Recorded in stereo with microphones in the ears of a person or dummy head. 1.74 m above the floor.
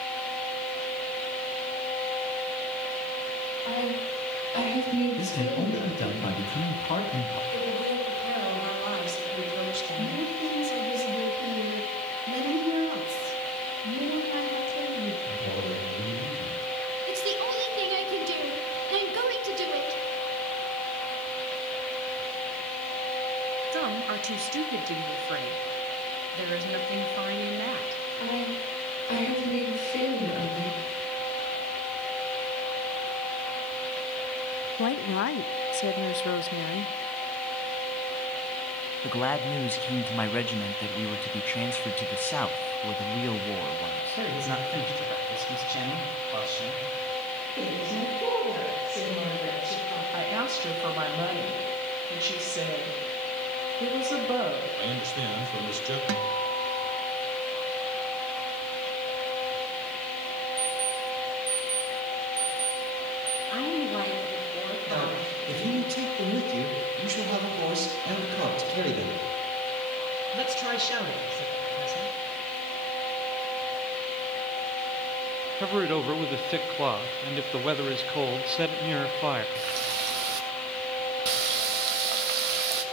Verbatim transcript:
I, I have made this can only be done by becoming part and part. It will help peril our lives if we approach them. Your feelings are visible here. Let him hear us. More than I have told you. It's the only thing I can do, and I'm going to do it. Some are too stupid to be afraid. There is nothing fine in that. I, I have made a failure of you. Quite right, said Nurse Rosemary. The glad news came to my regiment that we were to be transferred to the south, where the real war was. Harry has not finished her breakfast, Miss Jenny, was she? It isn't for her, said Margaret. I asked her for my money, and she said it was a bug. I understand from Miss Jenny. I am right before now, if you take them with you, you shall have a horse and a cart to carry them. Let's try shouting, said the professor. Cover it over with a thick cloth, and if the weather is cold, set it near a fire.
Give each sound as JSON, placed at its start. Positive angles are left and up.
{"t": 3.6, "sound": "a woman speaking", "side_deg": 40, "distance_m": 9.0}
{"t": 5.2, "sound": "a man speaking", "side_deg": 35, "distance_m": 1.7}
{"t": 7.5, "sound": "a woman speaking", "side_deg": -75, "distance_m": 8.0}
{"t": 10.0, "sound": "a woman speaking", "side_deg": -40, "distance_m": 2.5}
{"t": 15.3, "sound": "a man speaking", "side_deg": 60, "distance_m": 8.5}
{"t": 17.1, "sound": "a woman speaking", "side_deg": -65, "distance_m": 1.8}
{"t": 23.7, "sound": "a woman speaking", "side_deg": -55, "distance_m": 1.0}
{"t": 28.2, "sound": "a woman speaking", "side_deg": 40, "distance_m": 6.0}
{"t": 34.8, "sound": "a woman speaking", "side_deg": 65, "distance_m": 0.5}
{"t": 39.0, "sound": "a man speaking", "side_deg": 5, "distance_m": 0.5}
{"t": 44.1, "sound": "a man speaking", "side_deg": -20, "distance_m": 2.0}
{"t": 47.6, "sound": "a woman speaking", "side_deg": -5, "distance_m": 5.0}
{"t": 50.1, "sound": "a woman speaking", "side_deg": -20, "distance_m": 2.0}
{"t": 54.8, "sound": "a man speaking", "side_deg": -55, "distance_m": 2.0}
{"t": 56.1, "sound": "a guitar", "side_deg": -75, "distance_m": 0.8}
{"t": 60.6, "sound": "an alarm clock", "side_deg": 0, "distance_m": 2.5}
{"t": 63.5, "sound": "a woman speaking", "side_deg": 15, "distance_m": 2.5}
{"t": 64.9, "sound": "a man speaking", "side_deg": -50, "distance_m": 3.5}
{"t": 70.3, "sound": "a man speaking", "side_deg": -20, "distance_m": 2.5}
{"t": 75.6, "sound": "a man speaking", "side_deg": -5, "distance_m": 0.6}
{"t": 79.5, "sound": "a running tap", "side_deg": -55, "distance_m": 1.8}